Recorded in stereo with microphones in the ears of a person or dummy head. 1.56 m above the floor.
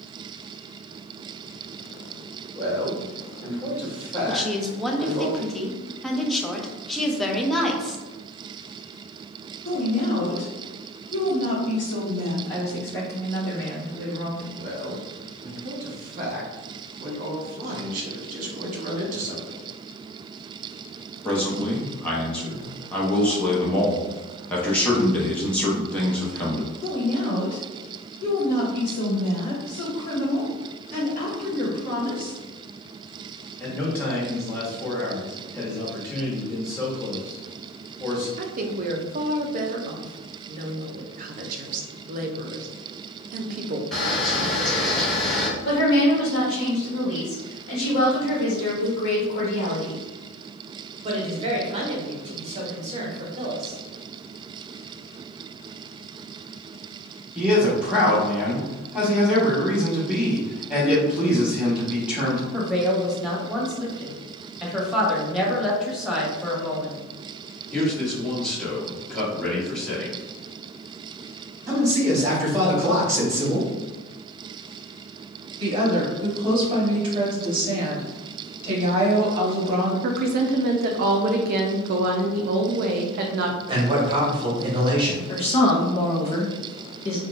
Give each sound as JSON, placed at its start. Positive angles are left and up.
{"t": 2.5, "sound": "a man speaking", "side_deg": -10, "distance_m": 1.9}
{"t": 4.3, "sound": "a woman speaking", "side_deg": -5, "distance_m": 0.6}
{"t": 9.7, "sound": "a woman speaking", "side_deg": 45, "distance_m": 1.0}
{"t": 12.5, "sound": "a woman speaking", "side_deg": 15, "distance_m": 1.6}
{"t": 14.6, "sound": "a man speaking", "side_deg": -50, "distance_m": 1.1}
{"t": 21.2, "sound": "a man speaking", "side_deg": 5, "distance_m": 0.8}
{"t": 26.8, "sound": "a woman speaking", "side_deg": 30, "distance_m": 1.5}
{"t": 33.6, "sound": "a man speaking", "side_deg": 15, "distance_m": 1.1}
{"t": 38.4, "sound": "a woman speaking", "side_deg": -50, "distance_m": 0.6}
{"t": 43.9, "sound": "a camera shutter", "side_deg": 5, "distance_m": 1.1}
{"t": 45.6, "sound": "a woman speaking", "side_deg": 70, "distance_m": 1.0}
{"t": 51.0, "sound": "a woman speaking", "side_deg": -25, "distance_m": 0.9}
{"t": 57.4, "sound": "a man speaking", "side_deg": -10, "distance_m": 1.3}
{"t": 62.5, "sound": "a woman speaking", "side_deg": -10, "distance_m": 1.1}
{"t": 67.7, "sound": "a man speaking", "side_deg": 0, "distance_m": 1.4}
{"t": 71.7, "sound": "a man speaking", "side_deg": -20, "distance_m": 1.9}
{"t": 75.6, "sound": "a woman speaking", "side_deg": -35, "distance_m": 1.3}
{"t": 80.0, "sound": "a woman speaking", "side_deg": -45, "distance_m": 0.5}
{"t": 83.7, "sound": "a man speaking", "side_deg": -30, "distance_m": 1.2}
{"t": 85.3, "sound": "a woman speaking", "side_deg": 35, "distance_m": 0.7}